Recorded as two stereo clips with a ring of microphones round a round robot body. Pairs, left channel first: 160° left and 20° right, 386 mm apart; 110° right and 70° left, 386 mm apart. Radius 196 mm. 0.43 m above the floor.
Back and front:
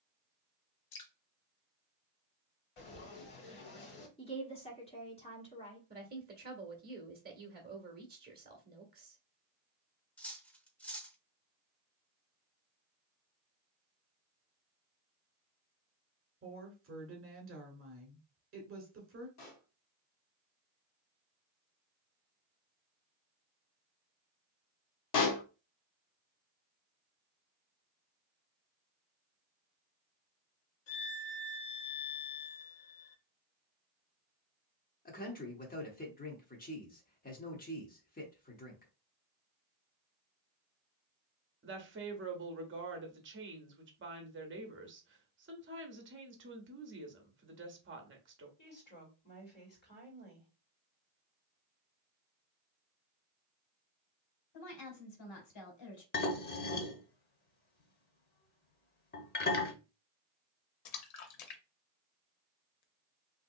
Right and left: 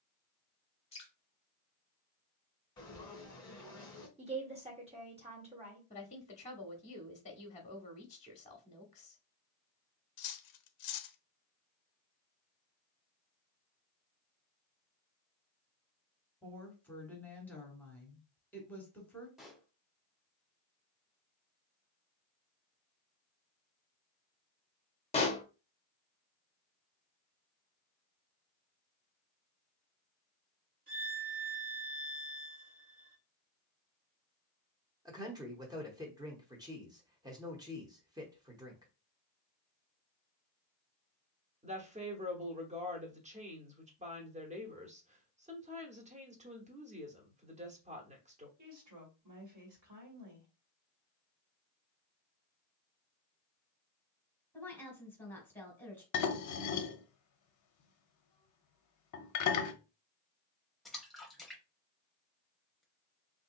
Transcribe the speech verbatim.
He gave the secretary time to write. But I think the trouble with you is that you have overreached yourself, Noakes. Or Ferdinand Armine. It was the first A country without a fit drink for cheese has no cheese fit for drink. That favourable regard of the chains which bind their neighbours sometimes attains to enthusiasm for the despot next door. He stroked my face kindly. The white elephants will not spell urge.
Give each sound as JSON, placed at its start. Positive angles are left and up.
{"t": 0.9, "sound": "dripping", "azimuth_deg": 170, "distance_m": 1.5}
{"t": 2.8, "sound": "frying", "azimuth_deg": 170, "distance_m": 1.4}
{"t": 4.2, "sound": "a woman speaking", "azimuth_deg": 110, "distance_m": 1.4}
{"t": 5.9, "sound": "a woman speaking", "azimuth_deg": -60, "distance_m": 1.0}
{"t": 10.2, "sound": "cutlery clinking", "azimuth_deg": -115, "distance_m": 0.6}
{"t": 16.4, "sound": "a woman speaking", "azimuth_deg": -30, "distance_m": 1.5}
{"t": 19.4, "sound": "a pop", "azimuth_deg": 155, "distance_m": 1.1}
{"t": 25.1, "sound": "a pop", "azimuth_deg": 180, "distance_m": 0.7}
{"t": 30.9, "sound": "a violin", "azimuth_deg": 135, "distance_m": 1.1}
{"t": 35.0, "sound": "a man speaking", "azimuth_deg": 135, "distance_m": 0.9}
{"t": 41.6, "sound": "a woman speaking", "azimuth_deg": 10, "distance_m": 1.0}
{"t": 48.6, "sound": "a woman speaking", "azimuth_deg": 100, "distance_m": 2.0}
{"t": 54.5, "sound": "a woman speaking", "azimuth_deg": 165, "distance_m": 1.7}
{"t": 56.1, "sound": "dishes clattering", "azimuth_deg": -145, "distance_m": 0.7}
{"t": 60.9, "sound": "a splash", "azimuth_deg": 160, "distance_m": 0.8}